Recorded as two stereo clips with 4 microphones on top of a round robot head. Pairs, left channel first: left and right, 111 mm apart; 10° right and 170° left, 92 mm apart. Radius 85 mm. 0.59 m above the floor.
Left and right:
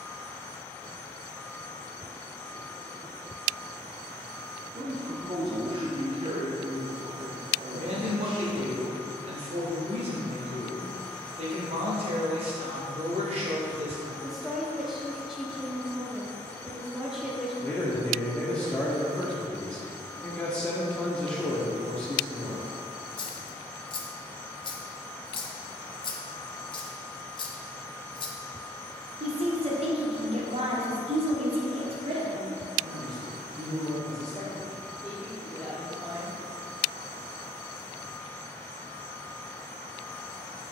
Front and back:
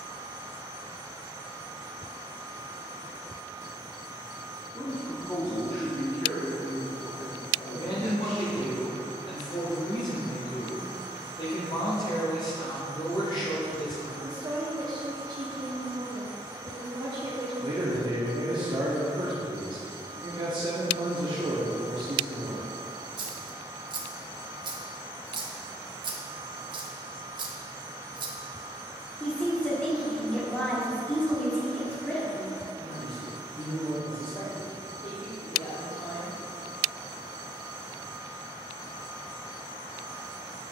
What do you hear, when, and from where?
4.7 s a man speaking: 65° right, 1.5 m
7.7 s a man speaking: 60° right, 1.8 m
14.2 s a woman speaking: 175° right, 1.1 m
17.6 s a man speaking: 165° left, 1.1 m
23.2 s a dropped coin: 135° left, 1.0 m
29.2 s a woman speaking: 85° right, 1.7 m
32.8 s a man speaking: 10° left, 2.5 m
35.0 s a woman speaking: 15° right, 2 m